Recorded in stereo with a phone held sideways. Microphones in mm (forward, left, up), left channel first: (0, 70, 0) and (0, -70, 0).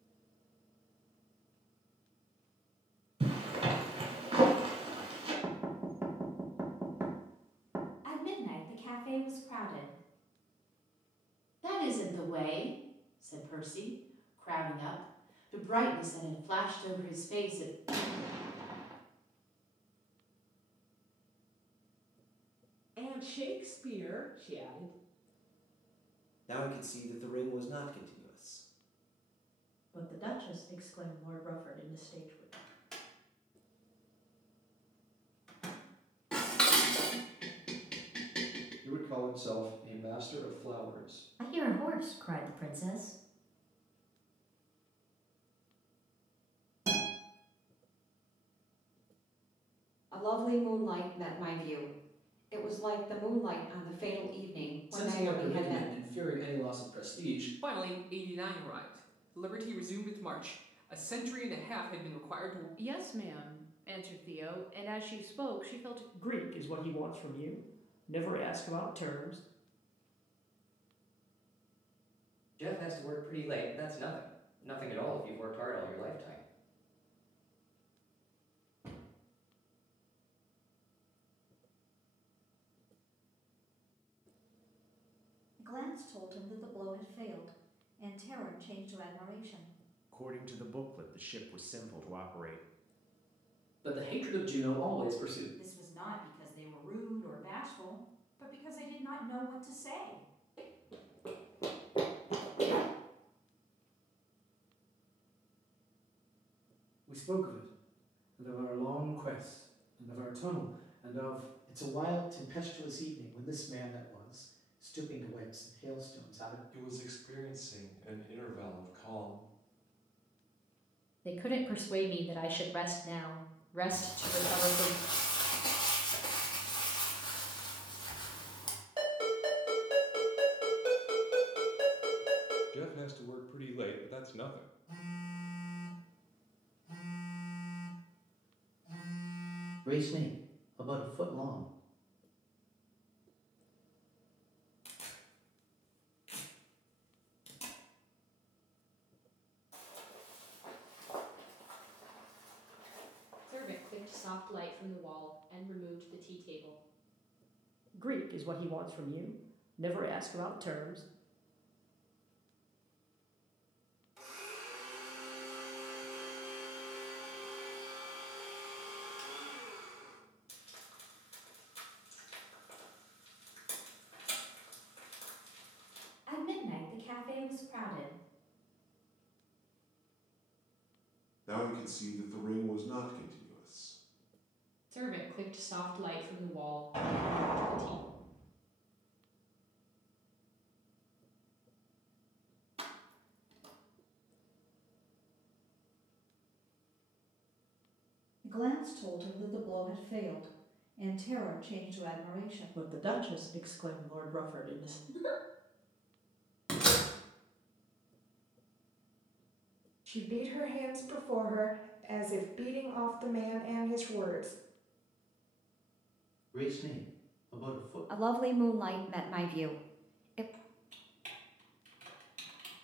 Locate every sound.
3.2 s a zipper: 45° right (ahead or behind), 1.0 m
5.4 s knocking: 15° right (ahead or behind), 0.6 m
8.0 s a woman speaking: 55° left (ahead or behind), 1.4 m
11.6 s a woman speaking: 60° left (ahead or behind), 1.9 m
17.9 s a gunshot: 25° right (ahead or behind), 0.7 m
23.0 s a woman speaking: 10° right (ahead or behind), 0.7 m
26.5 s a man speaking: 60° left (ahead or behind), 0.8 m
29.9 s a woman speaking: 35° left (ahead or behind), 2 m
32.5 s a microwave: 5° left (ahead or behind), 1.0 m
36.3 s dishes clattering: 5° left (ahead or behind), 0.6 m
38.8 s a man speaking: 45° right (ahead or behind), 1.1 m
41.4 s a woman speaking: 10° right (ahead or behind), 1.0 m
46.9 s a guitar: 20° right (ahead or behind), 2.0 m
50.1 s a woman speaking: 35° left (ahead or behind), 1.9 m
54.9 s a man speaking: 45° right (ahead or behind), 1.3 m
57.6 s a man speaking: 10° right (ahead or behind), 0.8 m
62.8 s a woman speaking: 15° right (ahead or behind), 0.5 m
66.1 s a man speaking: 55° left (ahead or behind), 0.6 m
72.6 s a man speaking: 15° left (ahead or behind), 1.8 m
78.8 s a cupboard door: 20° right (ahead or behind), 1.3 m
85.6 s a woman speaking: 20° right (ahead or behind), 1.1 m
90.1 s a man speaking: 10° right (ahead or behind), 0.6 m
93.8 s a man speaking: 45° right (ahead or behind), 1.7 m
95.6 s a woman speaking: 20° left (ahead or behind), 1.1 m
100.6 s running footsteps: 10° right (ahead or behind), 2 m; by 102.9 s 65° left (ahead or behind), 1.6 m
107.1 s a man speaking: 50° right (ahead or behind), 1.4 m
111.7 s a man speaking: 65° left (ahead or behind), 2 m
116.7 s a man speaking: 30° left (ahead or behind), 2 m
121.2 s a woman speaking: 15° left (ahead or behind), 0.8 m
123.9 s crumpling: 35° left (ahead or behind), 0.6 m
129.0 s a ringtone: 40° right (ahead or behind), 1.6 m
132.7 s a man speaking: 50° left (ahead or behind), 0.6 m
134.9 s a phone buzzing: 80° left, 1.5 m
139.8 s a man speaking: 35° right (ahead or behind), 1.4 m
144.8 s tearing paper: 50° left (ahead or behind), 0.7 m
149.7 s footsteps: 55° left (ahead or behind), 1.5 m; by 154.2 s 25° right (ahead or behind), 2 m
153.5 s a woman speaking: 45° right (ahead or behind), 1.9 m
157.9 s a man speaking: 30° right (ahead or behind), 0.5 m
164.2 s a blender: centre (ahead or behind), 2 m
170.5 s frying: 50° left (ahead or behind), 1.7 m
176.3 s a woman speaking: 55° right (ahead or behind), 1.9 m
181.5 s a man speaking: 20° left (ahead or behind), 1.0 m
184.9 s a woman speaking: 60° right (ahead or behind), 1.1 m
186.9 s an explosion: 50° left (ahead or behind), 1.5 m
192.8 s keys jangling: 45° right (ahead or behind), 0.5 m
198.4 s a woman speaking: 55° right (ahead or behind), 1.3 m
202.8 s a woman speaking: 40° right (ahead or behind), 0.8 m
205.1 s a giggle: 55° left (ahead or behind), 1.1 m
206.7 s a door slam: 5° left (ahead or behind), 1.0 m
210.1 s a woman speaking: 50° right (ahead or behind), 0.9 m
216.5 s a man speaking: 40° left (ahead or behind), 2 m
218.1 s a woman speaking: 10° right (ahead or behind), 0.5 m
220.5 s typing on a keyboard: 65° right (ahead or behind), 1.1 m